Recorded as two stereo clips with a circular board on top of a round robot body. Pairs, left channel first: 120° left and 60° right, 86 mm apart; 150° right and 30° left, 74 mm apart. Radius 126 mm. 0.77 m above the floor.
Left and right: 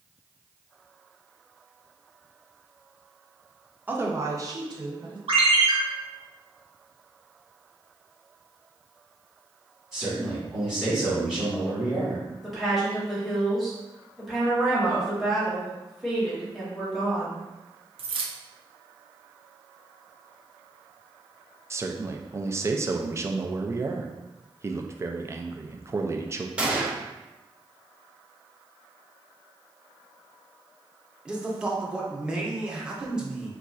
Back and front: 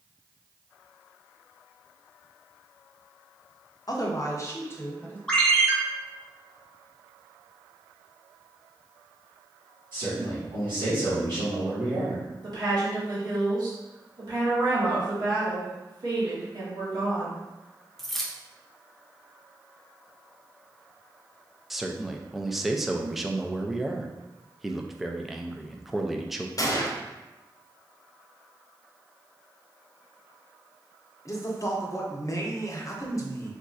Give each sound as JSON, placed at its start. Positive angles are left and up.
{"t": 3.9, "sound": "a woman speaking", "azimuth_deg": -130, "distance_m": 0.8}
{"t": 5.3, "sound": "a ringtone", "azimuth_deg": -70, "distance_m": 0.8}
{"t": 9.9, "sound": "a man speaking", "azimuth_deg": 30, "distance_m": 1.8}
{"t": 12.4, "sound": "a woman speaking", "azimuth_deg": 30, "distance_m": 1.8}
{"t": 18.0, "sound": "keys jangling", "azimuth_deg": -65, "distance_m": 0.5}
{"t": 21.7, "sound": "a man speaking", "azimuth_deg": -55, "distance_m": 0.5}
{"t": 26.6, "sound": "a gunshot", "azimuth_deg": -135, "distance_m": 0.7}
{"t": 31.2, "sound": "a man speaking", "azimuth_deg": -135, "distance_m": 0.9}